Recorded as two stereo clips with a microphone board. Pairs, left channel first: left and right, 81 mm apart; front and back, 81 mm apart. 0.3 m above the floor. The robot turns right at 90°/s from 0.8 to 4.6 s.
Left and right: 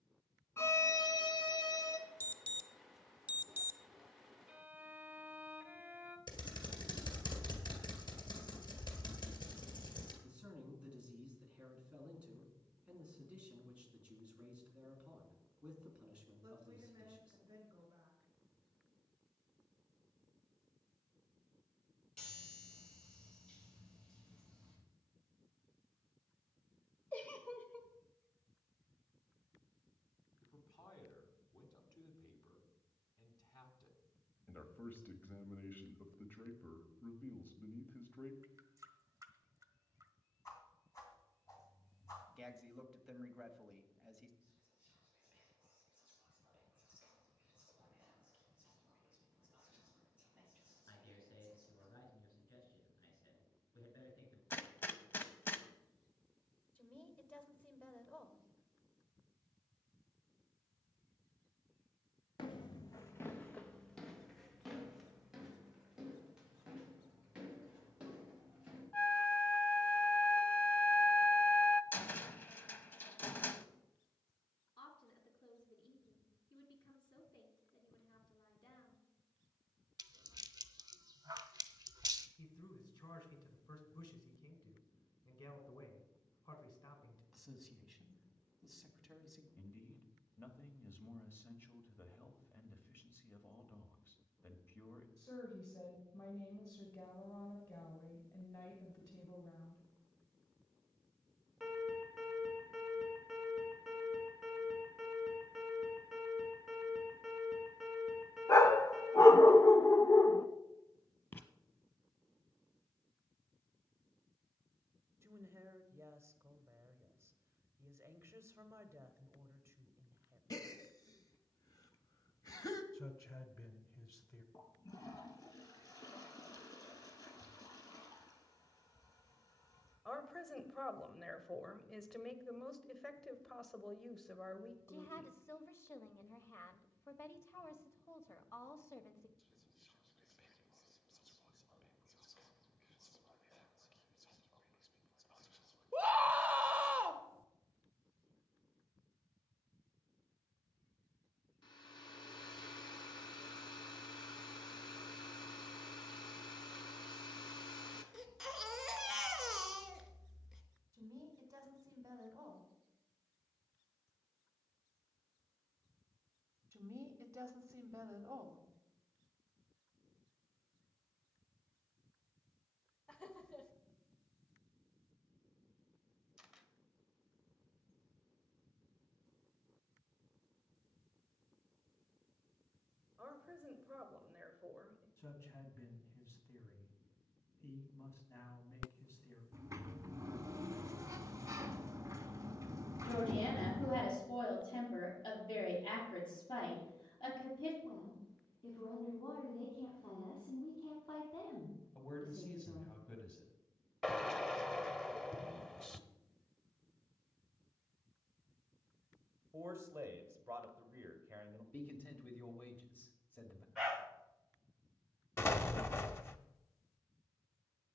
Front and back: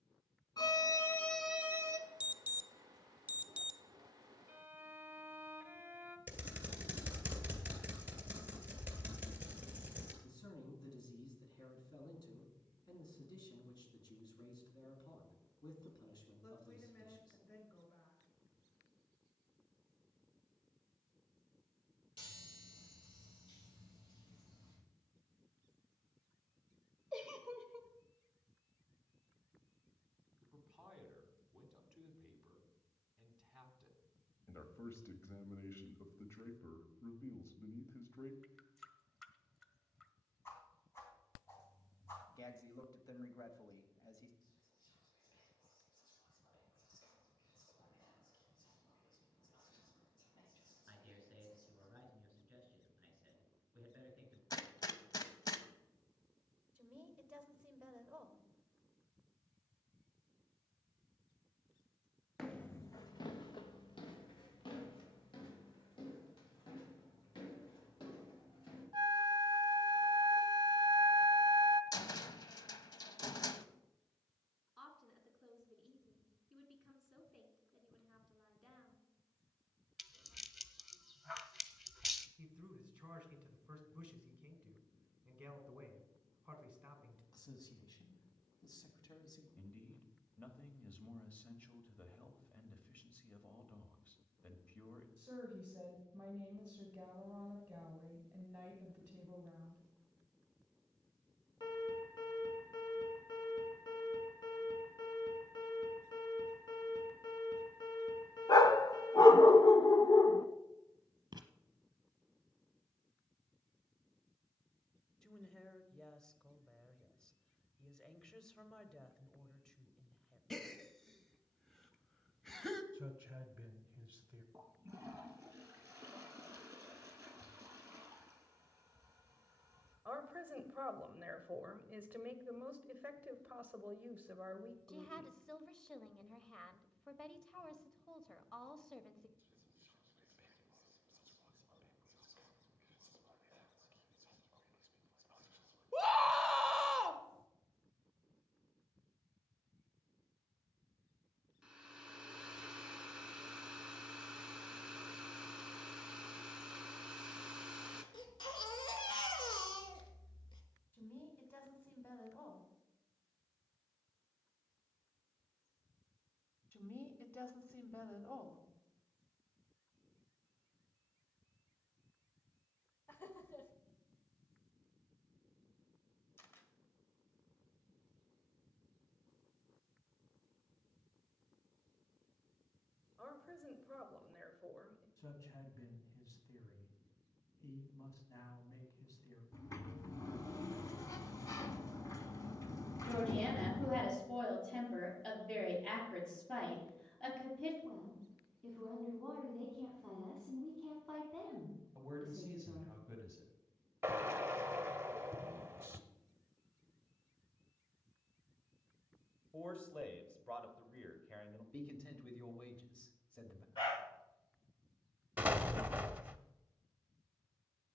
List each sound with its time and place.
0.6 s a violin: 35° left, 1.1 m; by 2.0 s 140° left, 1.1 m
2.2 s an alarm: 120° left, 0.6 m; by 4.4 s 45° right, 0.6 m
4.5 s a violin: 150° right, 1.0 m; by 6.2 s 135° right, 1.0 m
6.3 s typing on a keyboard: 115° left, 2.0 m
10.2 s a man speaking: 15° right, 2.5 m
16.4 s a woman speaking: 50° right, 4.5 m
22.2 s a chime: 10° left, 6 m
27.1 s a giggle: 115° left, 1.4 m
30.4 s a man speaking: 100° left, 1.7 m
34.5 s a man speaking: 35° left, 1.5 m
38.4 s a running tap: 80° right, 1.0 m
40.5 s a whoosh: 55° left, 3 m
42.4 s a man speaking: 5° right, 1.4 m
44.4 s whispering: 20° right, 5.5 m
50.9 s a man speaking: 110° left, 4.5 m
54.5 s a gunshot: 30° left, 0.7 m
56.8 s a woman speaking: 130° left, 1.3 m
62.4 s footsteps: 90° left, 1.1 m; by 68.8 s 15° right, 8.5 m
68.9 s a flute: 160° left, 0.6 m
71.9 s a cupboard door: 25° left, 0.6 m
74.8 s a woman speaking: 95° left, 3 m
80.0 s a rattle: 90° right, 0.8 m
82.4 s a man speaking: 110° left, 2.5 m
87.3 s a man speaking: 5° right, 2 m
89.6 s a man speaking: 55° left, 1.6 m
95.2 s a woman speaking: 115° left, 1.9 m
101.6 s an alarm: 5° right, 3 m
108.5 s a dog barking: 35° left, 0.6 m
111.3 s writing: 150° left, 1.0 m
115.2 s a woman speaking: 75° right, 1.1 m
120.5 s a gasp: 85° left, 1.0 m
122.9 s a man speaking: 120° left, 1.3 m
124.5 s a toilet flushing: 125° left, 2.5 m
130.1 s a woman speaking: 170° left, 1.1 m
134.9 s a woman speaking: 75° left, 1.0 m
139.4 s whispering: 175° left, 1.2 m
145.9 s a scream: 105° right, 0.9 m
151.6 s a hair dryer: 105° left, 1.3 m
158.1 s a baby crying: 5° right, 1.4 m
160.9 s a woman speaking: 60° right, 1.7 m
166.7 s a woman speaking: 55° right, 1.2 m
173.1 s laughter: 25° left, 0.9 m
176.4 s a camera shutter: 15° right, 1.5 m
183.2 s a woman speaking: 90° right, 1.1 m
185.2 s a man speaking: 40° left, 2.5 m
189.5 s a sliding door: 45° right, 0.9 m
193.1 s a woman speaking: 80° left, 7.5 m
197.8 s a woman speaking: 90° left, 3 m
201.9 s a man speaking: 130° left, 1.9 m
204.0 s a drill: 160° left, 0.9 m
209.5 s a man speaking: 65° right, 1.6 m
211.7 s a man speaking: 55° left, 1.7 m
213.8 s a dog barking: 5° right, 8.5 m
215.4 s an explosion: 125° left, 0.8 m